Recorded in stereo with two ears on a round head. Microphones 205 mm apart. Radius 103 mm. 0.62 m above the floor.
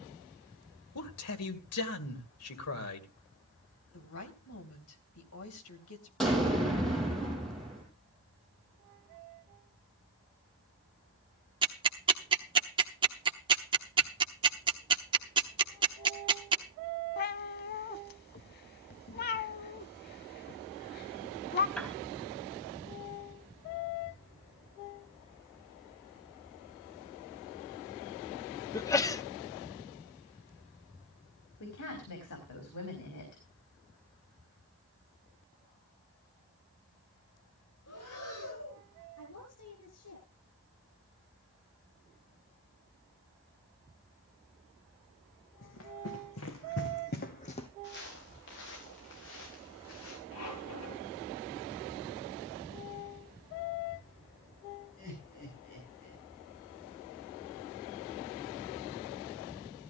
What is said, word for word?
"What have you done?" she cried. At the right moment, the oyster gets... We can't mix up those women in it. I won't stay in this ship.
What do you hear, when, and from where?
0.9 s a man speaking: 70° left (ahead or behind), 2 m
3.9 s a woman speaking: 65° left (ahead or behind), 3 m
6.2 s an explosion: centre (ahead or behind), 6.5 m
11.6 s ticking: 20° right (ahead or behind), 1.0 m
17.2 s a cat meowing: 45° left (ahead or behind), 0.6 m
21.8 s a piano: 5° left (ahead or behind), 2.5 m
28.7 s a sneeze: 15° left (ahead or behind), 0.6 m
31.6 s a woman speaking: 80° left, 4 m
37.9 s breathing: 70° left (ahead or behind), 10 m
39.2 s a woman speaking: 80° left, 9.5 m
45.6 s running footsteps: 70° left (ahead or behind), 3.5 m; by 47.7 s 20° left (ahead or behind), 1.6 m
47.8 s footsteps: 50° left (ahead or behind), 8 m; by 50.2 s 60° left (ahead or behind), 7 m
50.3 s a squeak: 75° left (ahead or behind), 10 m
55.0 s laughter: 40° left (ahead or behind), 10 m